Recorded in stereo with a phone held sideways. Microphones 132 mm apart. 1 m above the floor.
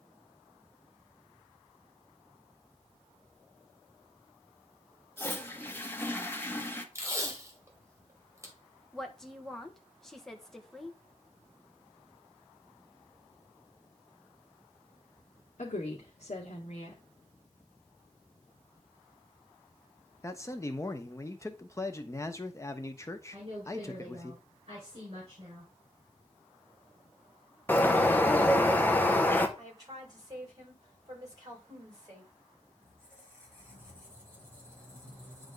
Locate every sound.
5.2 s a toilet flushing: 15° left (ahead or behind), 0.8 m
7.0 s tape being pulled: 20° right (ahead or behind), 1.6 m
8.9 s a woman speaking: 5° left (ahead or behind), 1.0 m
15.6 s a woman speaking: 60° left (ahead or behind), 1.9 m
20.2 s a man speaking: 25° left (ahead or behind), 0.8 m
23.3 s a woman speaking: 50° right (ahead or behind), 4 m
27.7 s a bird: 15° left (ahead or behind), 0.9 m
29.6 s a woman speaking: 30° right (ahead or behind), 5 m
32.8 s a squeak: 20° right (ahead or behind), 4 m